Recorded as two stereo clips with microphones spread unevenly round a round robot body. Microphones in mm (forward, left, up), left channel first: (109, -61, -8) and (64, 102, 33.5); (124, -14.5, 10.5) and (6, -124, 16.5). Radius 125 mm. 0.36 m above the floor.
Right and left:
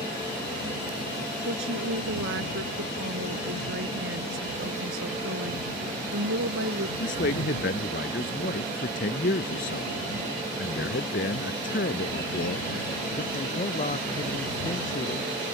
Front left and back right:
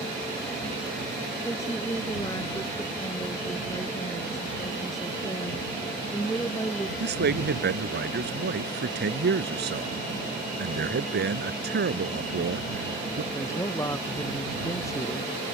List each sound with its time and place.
1.4 s a woman speaking: 120° left
7.0 s a man speaking: 125° right
13.3 s a man speaking: 30° right